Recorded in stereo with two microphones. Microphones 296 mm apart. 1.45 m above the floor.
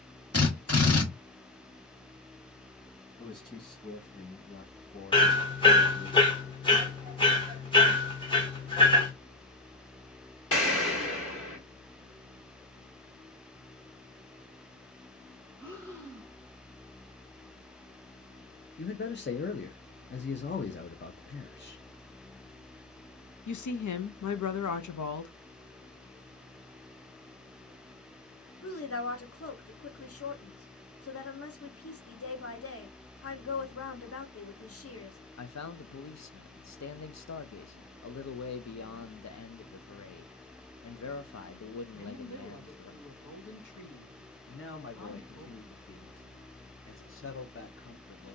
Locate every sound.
0.3 s a drill: 50° left (ahead or behind), 1.5 m
3.2 s a man speaking: 15° left (ahead or behind), 1.1 m
5.1 s hammering: 15° left (ahead or behind), 1.2 m
10.5 s an explosion: 50° left (ahead or behind), 1.8 m
15.6 s breathing: 5° left (ahead or behind), 1.1 m
18.8 s a man speaking: 35° left (ahead or behind), 0.5 m
23.5 s a woman speaking: 75° left (ahead or behind), 0.5 m
28.6 s a woman speaking: 50° left (ahead or behind), 0.9 m
35.4 s a man speaking: 65° left (ahead or behind), 0.5 m
41.9 s a woman speaking: 75° left (ahead or behind), 1.1 m
44.5 s a man speaking: 45° left (ahead or behind), 0.9 m